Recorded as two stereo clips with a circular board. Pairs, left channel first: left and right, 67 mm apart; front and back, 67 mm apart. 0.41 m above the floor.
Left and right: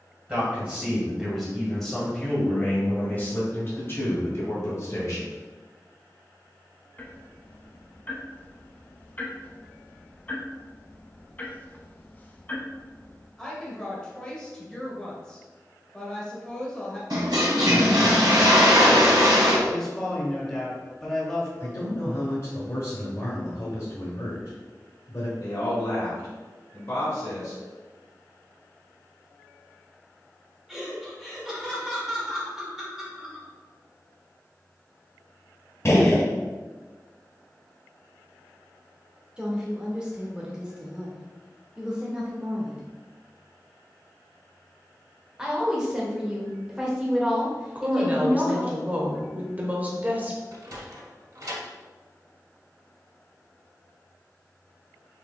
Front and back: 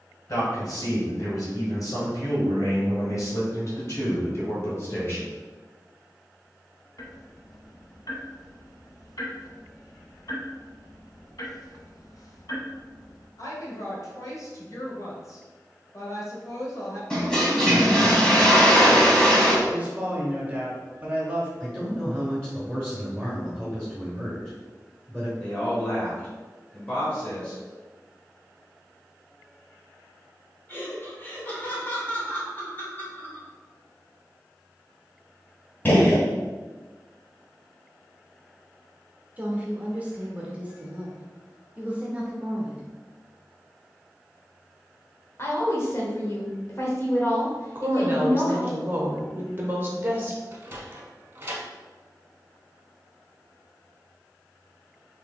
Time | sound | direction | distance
0.3 | a man speaking | 25° right | 1.9 m
7.0 | ticking | 25° left | 0.6 m
13.4 | a woman speaking | 10° left | 1.4 m
17.1 | a toilet flushing | 80° right | 1.2 m
19.7 | a man speaking | 160° left | 1.1 m
21.6 | a man speaking | 85° left | 1.4 m
25.4 | a man speaking | 60° left | 1.4 m
30.7 | laughter | 15° right | 1.4 m
35.9 | a gunshot | 55° left | 0.9 m
39.4 | a woman speaking | 145° right | 0.8 m
45.4 | a woman speaking | 15° right | 1.1 m
47.8 | a woman speaking | 140° right | 1.0 m
50.5 | a sliding door | 125° right | 0.8 m